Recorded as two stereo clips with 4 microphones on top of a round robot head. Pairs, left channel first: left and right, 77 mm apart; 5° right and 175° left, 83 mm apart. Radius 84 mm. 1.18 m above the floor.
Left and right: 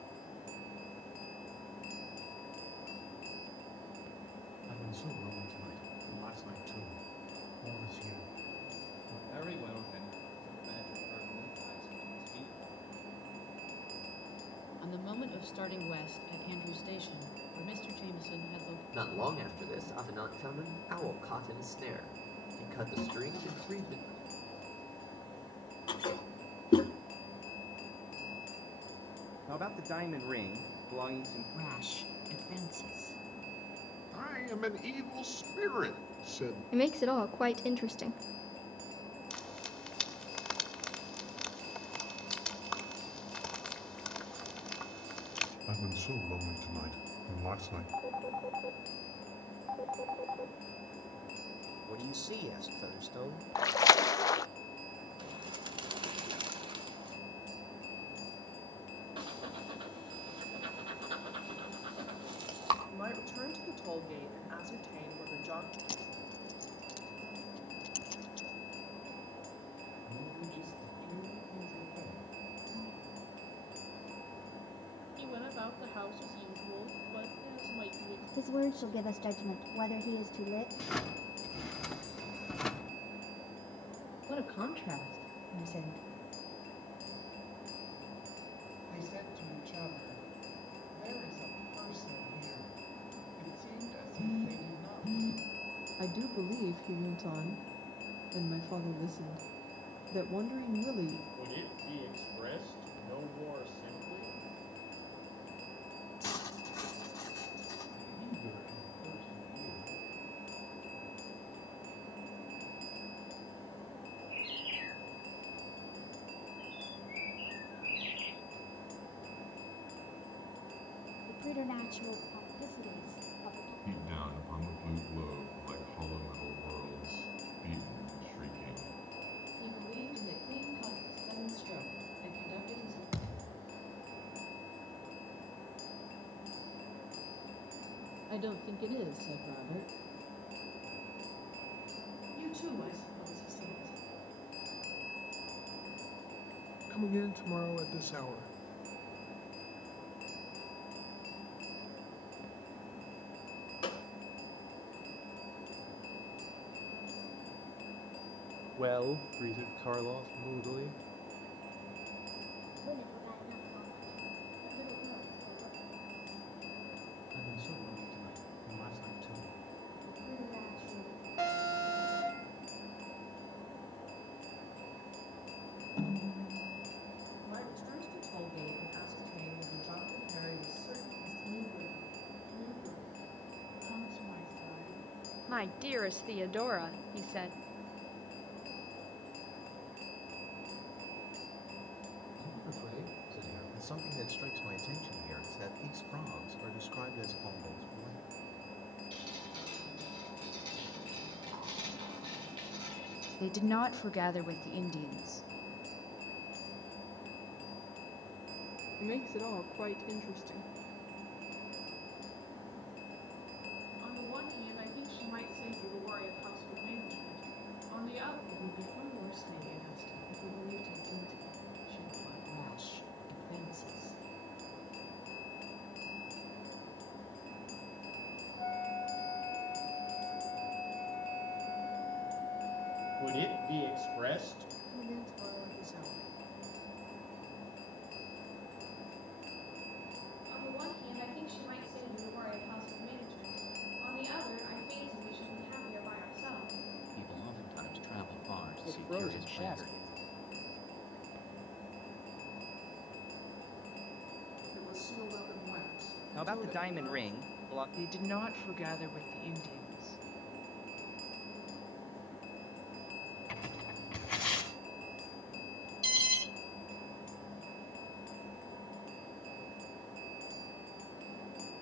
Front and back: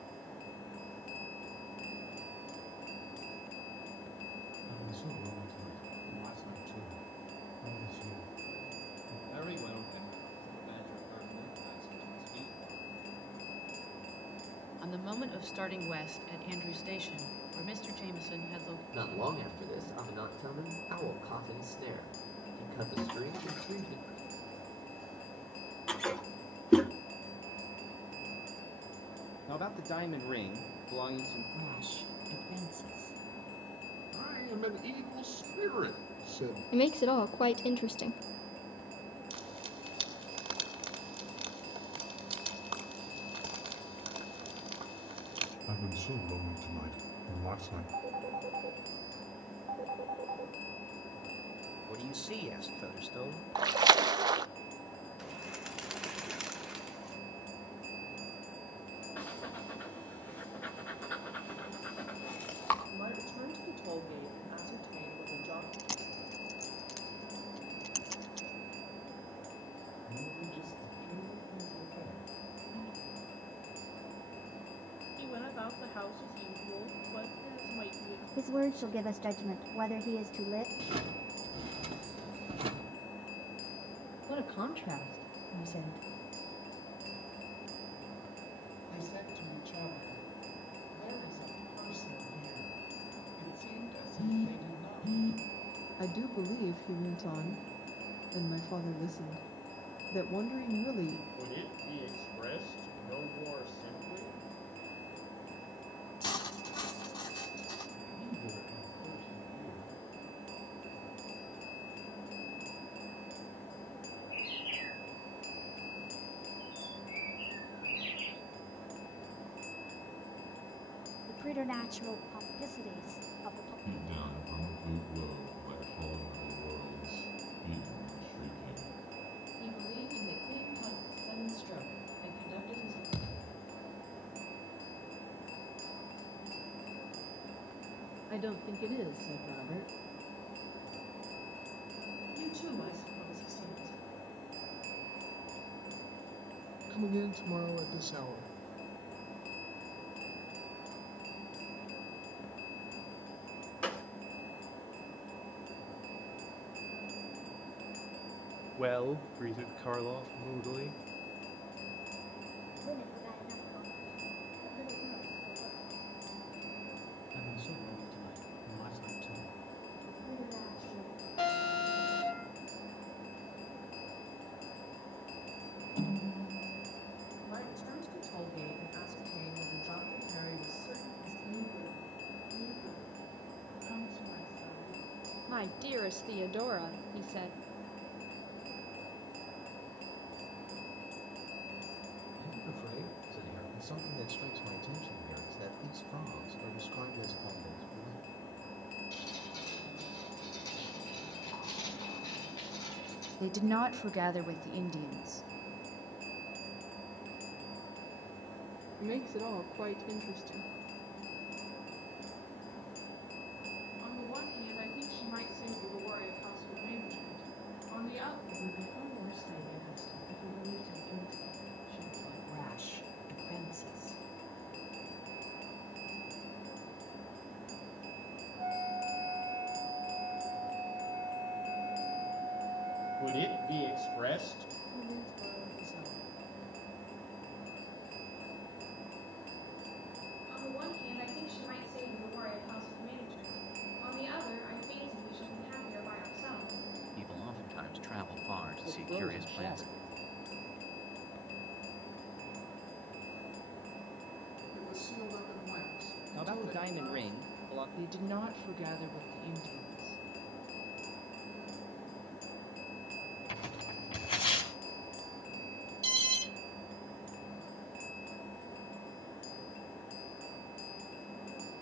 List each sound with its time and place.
4.7 s a man speaking: 140° right, 4 m; by 9.2 s 130° right, 6 m
9.3 s a man speaking: 10° right, 4.5 m
14.8 s a woman speaking: 90° left, 2 m
18.9 s a man speaking: 135° right, 4.5 m
23.0 s a toilet flushing: 80° left, 1.3 m
29.5 s a man speaking: 35° right, 1.0 m
31.5 s a woman speaking: 175° right, 3 m
34.1 s a man speaking: 175° right, 2.5 m
36.7 s a woman speaking: 5° right, 0.8 m
39.3 s frying: 170° left, 2.5 m
45.7 s a man speaking: 135° right, 2 m
47.9 s a phone ringing: 160° right, 2 m
51.9 s a man speaking: 105° right, 1.2 m
53.5 s a splash: 135° left, 0.5 m
55.2 s a bird: 100° right, 1.3 m
59.2 s breathing: 75° right, 1.7 m
62.9 s a woman speaking: 155° right, 3.5 m
65.7 s chewing: 80° left, 2.5 m
70.1 s a man speaking: 90° right, 8.5 m
72.7 s a toilet flushing: 40° right, 2.5 m
75.2 s a woman speaking: 70° right, 1.9 m
78.4 s a woman speaking: 105° left, 1.0 m
80.8 s a drawer: 175° left, 1.3 m
84.3 s a woman speaking: 5° left, 4 m
88.9 s a woman speaking: 15° right, 7.5 m
94.2 s a phone buzzing: 10° left, 1.4 m
96.0 s a woman speaking: 50° right, 1.2 m
101.3 s a man speaking: 65° right, 4.5 m
106.2 s cutlery clinking: 30° left, 1.9 m
108.0 s a man speaking: 85° right, 4.5 m
114.3 s a bird: 60° right, 7.5 m
121.3 s a woman speaking: 85° left, 2.0 m
123.8 s a man speaking: 155° right, 5 m
129.6 s a woman speaking: 55° right, 7.5 m
133.1 s a thud: 140° right, 3 m
138.3 s a woman speaking: 110° right, 1.3 m
142.4 s a woman speaking: 55° right, 7.5 m
146.9 s a man speaking: 155° left, 1.6 m
153.8 s a gunshot: 70° left, 2.5 m
158.8 s a man speaking: 95° right, 1.0 m
162.8 s a woman speaking: 100° right, 2.5 m
167.3 s a man speaking: 5° right, 4.5 m
170.1 s a woman speaking: 75° right, 4.5 m
171.4 s an alarm: 40° right, 5.5 m
176.0 s a snare drum: 30° right, 4 m
177.4 s a woman speaking: 60° right, 4 m
181.4 s a woman speaking: 100° right, 8 m
185.5 s a woman speaking: 165° right, 1.2 m
192.4 s a man speaking: 65° right, 4.5 m
193.7 s a man speaking: 145° right, 3 m
199.1 s dripping: 60° right, 6.5 m
203.4 s a woman speaking: 130° left, 1.1 m
209.0 s a woman speaking: 135° left, 1.2 m
214.0 s a woman speaking: 70° right, 7.5 m
218.5 s a woman speaking: 105° right, 9 m
222.5 s a woman speaking: 55° left, 3 m
228.6 s a flute: 140° left, 1.2 m
233.2 s a man speaking: 50° right, 3.5 m
234.9 s a man speaking: 125° right, 3 m
240.5 s a woman speaking: 95° right, 7 m
247.2 s a man speaking: 95° left, 1.5 m
248.8 s a man speaking: straight behind, 0.8 m
254.7 s a woman speaking: 40° right, 7.5 m
256.4 s a man speaking: 170° right, 0.8 m
258.0 s a woman speaking: 170° left, 1.6 m
263.5 s tearing paper: 10° left, 3 m
266.0 s an alarm: 130° right, 8.5 m